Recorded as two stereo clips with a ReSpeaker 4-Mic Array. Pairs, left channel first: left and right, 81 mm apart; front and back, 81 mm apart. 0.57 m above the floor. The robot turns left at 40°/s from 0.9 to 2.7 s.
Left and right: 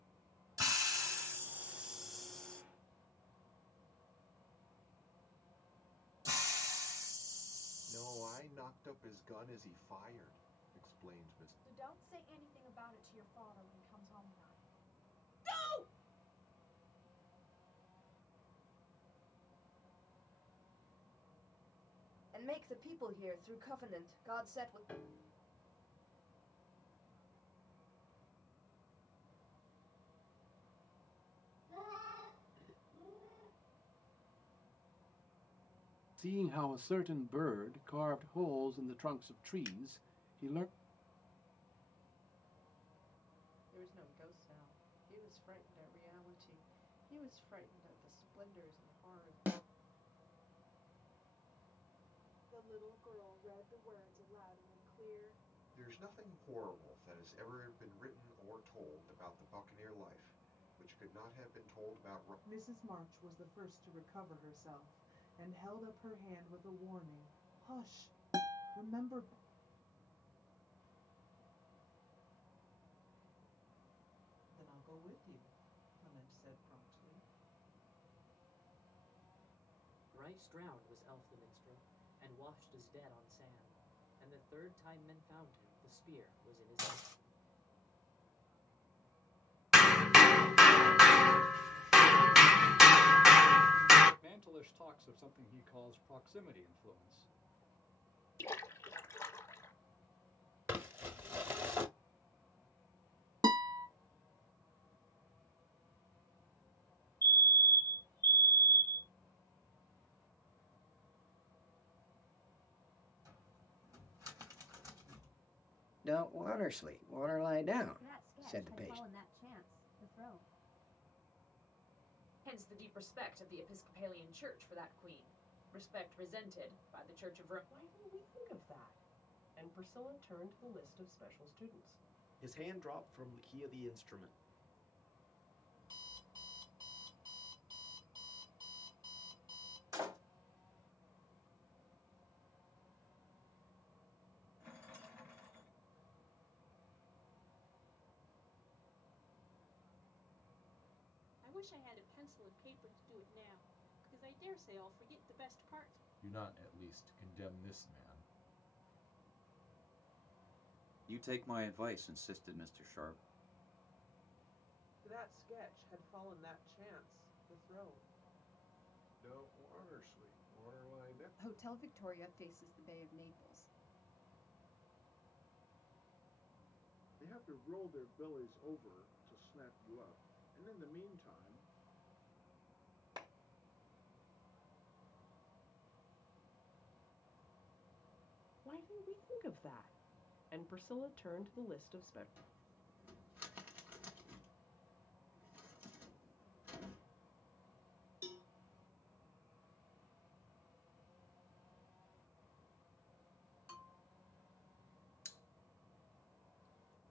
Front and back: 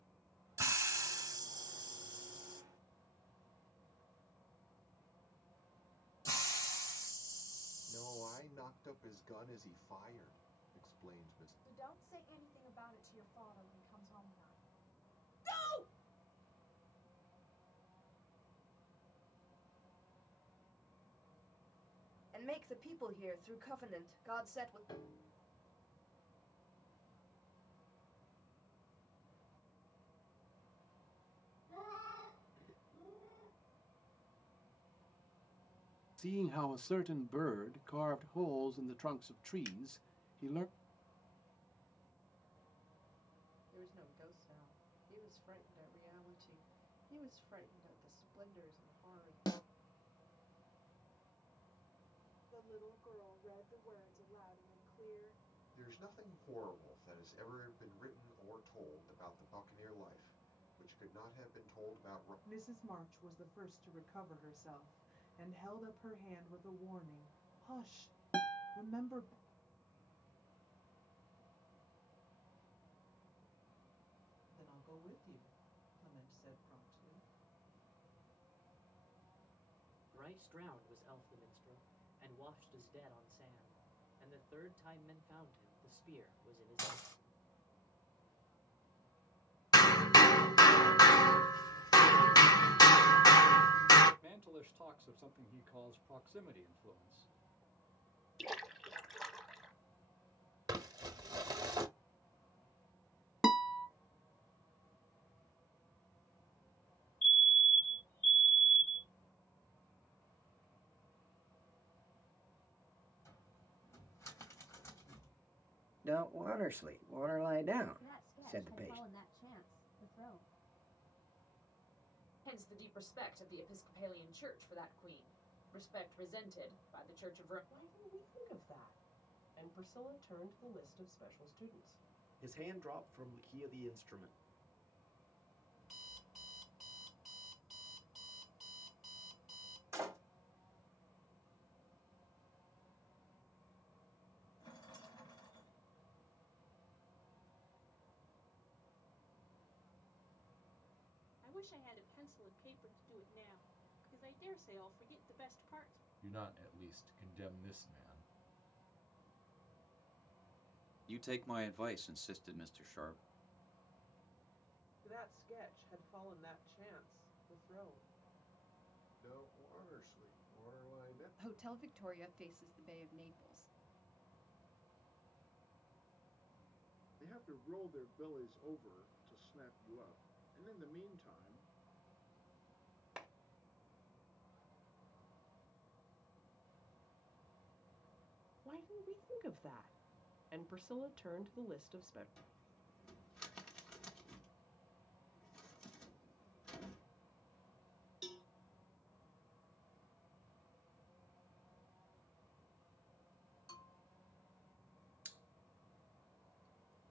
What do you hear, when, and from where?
0.6 s a hiss: 130° right, 0.9 m; by 2.6 s 165° left, 0.9 m
6.2 s a hiss: 50° right, 2.5 m
7.9 s a man speaking: 35° right, 1.8 m
11.7 s a woman speaking: 20° right, 1.5 m
15.4 s a shout: 15° left, 0.8 m
22.3 s a woman speaking: 90° right, 1.8 m
24.9 s a piano: 20° left, 0.6 m
31.7 s a cat meowing: 65° right, 3 m
36.2 s a man speaking: 65° right, 0.6 m
39.6 s a finger snap: 135° right, 2 m
43.7 s a woman speaking: 145° right, 1.3 m
49.5 s a snare drum: 25° right, 0.7 m
52.5 s a woman speaking: 40° right, 1.5 m
55.8 s a man speaking: 40° right, 3.5 m
62.5 s a woman speaking: 90° right, 1.2 m
68.3 s a guitar: 70° right, 0.5 m
74.5 s a woman speaking: 60° right, 2.5 m
80.1 s a man speaking: 125° right, 1.7 m
86.8 s dishes clattering: 55° right, 2.5 m
89.7 s hammering: 5° right, 0.9 m
94.2 s a man speaking: 150° right, 1.3 m
98.4 s a splash: 90° left, 0.9 m
100.7 s crumpling: 150° right, 1.1 m
103.4 s a guitar: 100° right, 0.7 m
107.2 s a fire alarm: 70° right, 3 m
113.2 s a cupboard door: 50° right, 2.5 m
116.0 s a man speaking: 160° right, 0.7 m
118.0 s a woman speaking: 30° right, 3 m
122.5 s a woman speaking: 45° right, 3 m
127.7 s a woman speaking: 30° right, 3 m
132.4 s a man speaking: 170° right, 1.1 m
135.8 s an alarm clock: 90° right, 2 m
139.9 s a door slam: 125° right, 1.9 m
144.6 s a rattle: 30° right, 3.5 m
151.4 s a woman speaking: 55° right, 1.7 m
156.2 s a man speaking: 130° left, 1.2 m
161.1 s a man speaking: 90° right, 0.8 m
165.0 s a woman speaking: 55° right, 2 m
169.2 s a man speaking: 45° right, 2 m
171.4 s a woman speaking: 105° left, 0.7 m
177.2 s a man speaking: 85° left, 1.3 m
183.2 s a clap: 100° right, 1.5 m
188.7 s a woman speaking: 120° left, 0.7 m
192.4 s a cupboard door: 65° right, 1.3 m
198.2 s a cowbell: 95° right, 0.5 m
203.7 s a bell: 20° right, 2 m
205.2 s a pop: 125° left, 0.6 m